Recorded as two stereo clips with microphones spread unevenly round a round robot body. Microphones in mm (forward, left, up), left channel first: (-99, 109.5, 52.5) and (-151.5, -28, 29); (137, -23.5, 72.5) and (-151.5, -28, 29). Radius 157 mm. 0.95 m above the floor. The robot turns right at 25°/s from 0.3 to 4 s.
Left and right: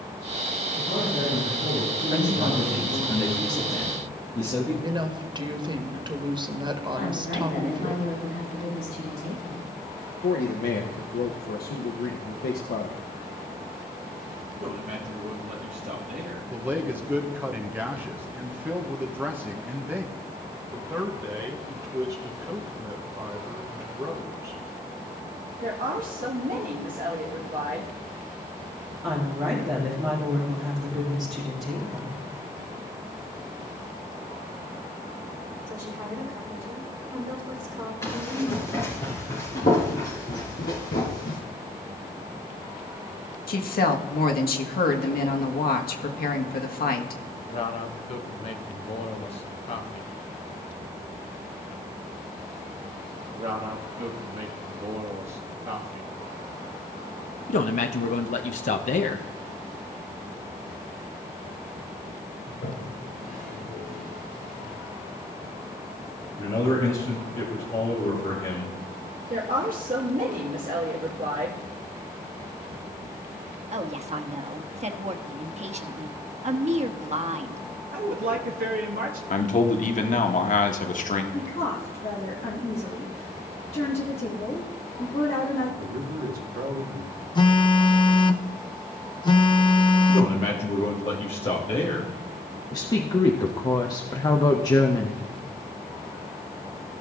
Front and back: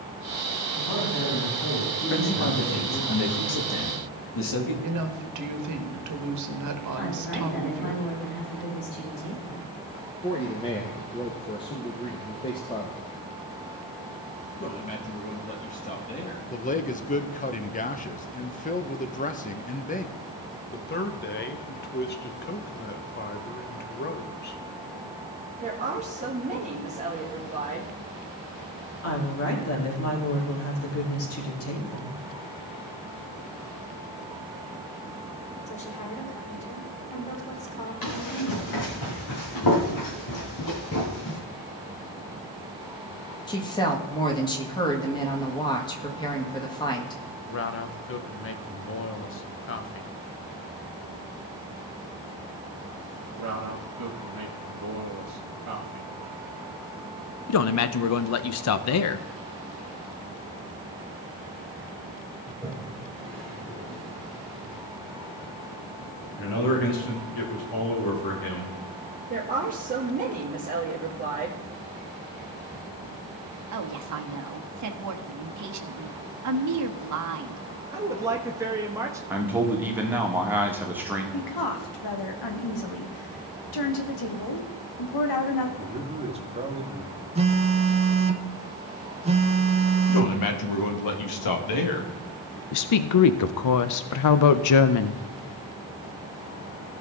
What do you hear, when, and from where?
0.7 s a man speaking: 10° right, 5.5 m; by 3.1 s 50° left, 5.5 m
2.1 s a man speaking: 50° right, 2 m; by 4.7 s 5° right, 2 m
4.8 s a woman speaking: 170° right, 1.5 m
7.0 s a woman speaking: 60° left, 6 m
10.2 s a man speaking: 80° left, 1.0 m
14.6 s a man speaking: 65° right, 1.6 m
16.5 s a man speaking: 55° right, 1.0 m
20.7 s a man speaking: 55° right, 1.2 m
25.6 s a woman speaking: 115° right, 2.5 m
29.0 s a woman speaking: 40° right, 3.5 m
35.7 s a woman speaking: 65° right, 4 m
38.0 s running footsteps: 10° right, 4.5 m; by 41.4 s 50° left, 2 m
43.5 s a woman speaking: 80° left, 1.6 m
47.5 s a man speaking: 30° left, 1.0 m
53.3 s a man speaking: 145° right, 1.4 m
57.5 s a man speaking: 30° left, 0.6 m
62.5 s a toilet flushing: 85° left, 2.5 m
66.4 s a man speaking: 5° left, 3.5 m
69.3 s a woman speaking: 120° right, 2.5 m
73.7 s a woman speaking: 155° right, 1.3 m
77.9 s a woman speaking: 100° right, 1.1 m
79.3 s a man speaking: 100° left, 1.5 m
81.3 s a woman speaking: 5° left, 1.9 m
85.8 s a man speaking: 110° right, 1.6 m
87.3 s a phone buzzing: 130° left, 0.8 m
90.1 s a man speaking: straight ahead, 1.6 m
92.7 s a woman speaking: 5° right, 0.6 m